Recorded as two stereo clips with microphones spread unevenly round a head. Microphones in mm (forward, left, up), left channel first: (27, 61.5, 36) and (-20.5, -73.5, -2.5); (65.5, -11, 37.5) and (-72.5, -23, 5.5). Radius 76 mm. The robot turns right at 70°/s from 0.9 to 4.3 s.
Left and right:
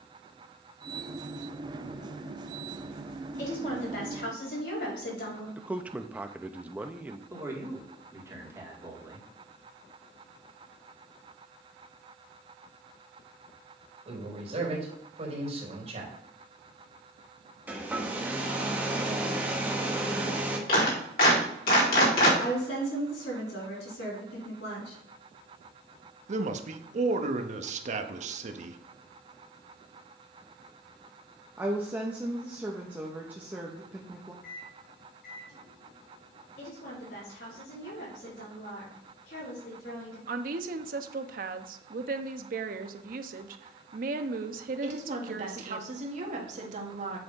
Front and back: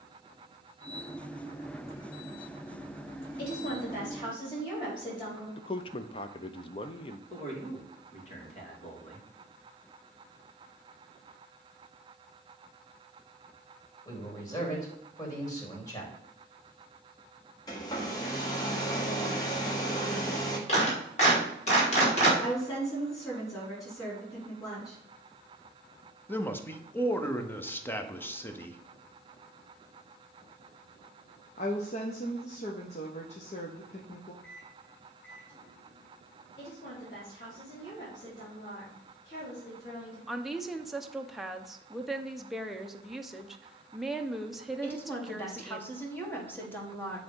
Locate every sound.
3.4 s a woman speaking: straight ahead, 4 m; by 5.5 s 65° left, 4 m
5.6 s a man speaking: 20° right, 0.6 m
7.3 s a man speaking: 35° right, 2.5 m
14.1 s a man speaking: 60° right, 3 m
17.7 s a hair dryer: 20° right, 1.4 m
20.7 s a clap: 50° left, 3 m
22.4 s a woman speaking: 75° left, 4.5 m
26.3 s a man speaking: 70° right, 0.9 m
31.6 s a woman speaking: 25° right, 0.9 m
34.4 s a microwave: 75° left, 3.5 m
36.6 s a woman speaking: 50° left, 3.5 m
40.3 s a woman speaking: 80° right, 0.7 m
44.8 s a woman speaking: 70° right, 1.9 m